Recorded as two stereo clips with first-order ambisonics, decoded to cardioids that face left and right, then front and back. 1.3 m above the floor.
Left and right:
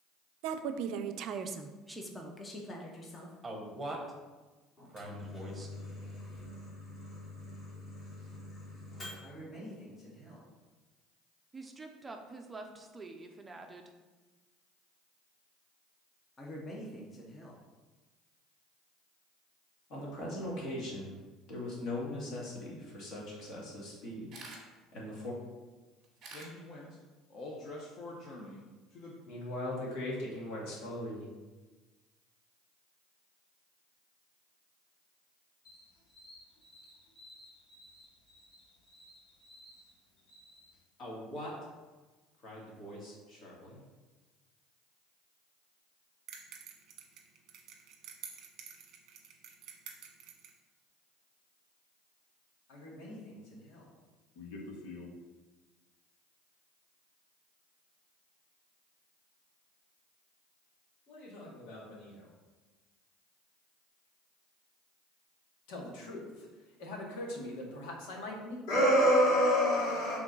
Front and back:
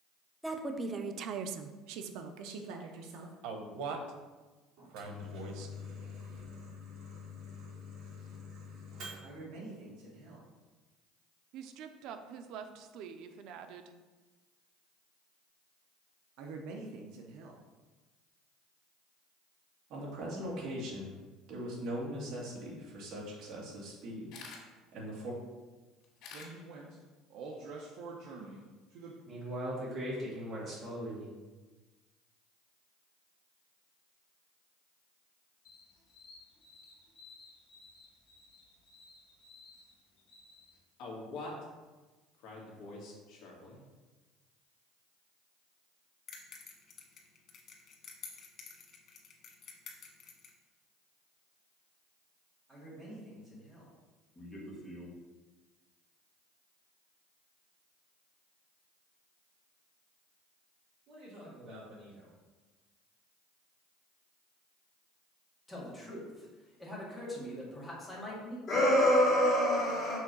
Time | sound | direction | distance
0.4 | a woman speaking | 90° right | 0.6 m
3.4 | a man speaking | 170° right | 1.2 m
4.8 | a microwave | 145° left | 3.5 m
9.2 | a man speaking | 165° left | 3 m
11.5 | a woman speaking | 165° right | 0.6 m
16.4 | a man speaking | 165° left | 0.8 m
19.9 | a man speaking | 135° left | 2.5 m
24.3 | a camera shutter | 35° right | 1.8 m
26.3 | a man speaking | 145° left | 1.0 m
29.2 | a man speaking | 110° left | 2.5 m
35.6 | a squeak | 35° left | 3 m
41.0 | a man speaking | 30° left | 2 m
46.3 | a bell | 55° right | 1.2 m
52.7 | a man speaking | 95° left | 3 m
54.4 | a man speaking | 80° left | 1.7 m
61.1 | a man speaking | 130° left | 3 m
65.7 | a man speaking | 80° left | 1.9 m
68.7 | a shout | 60° left | 2.5 m